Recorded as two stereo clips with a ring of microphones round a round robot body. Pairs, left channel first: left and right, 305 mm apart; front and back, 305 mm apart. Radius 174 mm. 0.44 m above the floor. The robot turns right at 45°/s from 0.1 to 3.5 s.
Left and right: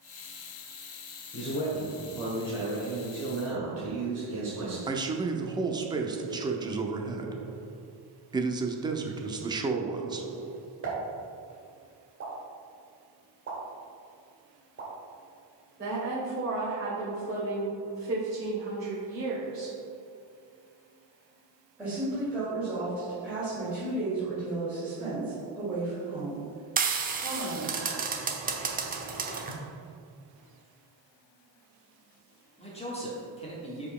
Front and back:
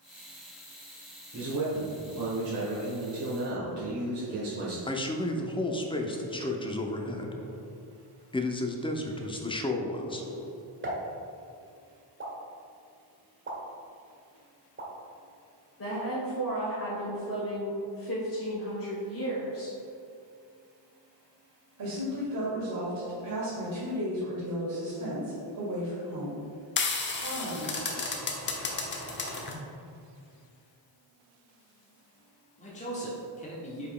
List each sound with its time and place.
1.3 s a man speaking: 135° left, 1.6 m; by 4.8 s 125° right, 1.6 m
4.9 s a man speaking: 40° right, 0.7 m
10.8 s a pop: 135° right, 1.5 m
15.8 s a woman speaking: 35° right, 2.5 m
21.8 s a woman speaking: 175° right, 2 m
26.8 s frying: 40° right, 1.0 m
32.6 s a man speaking: 40° left, 1.2 m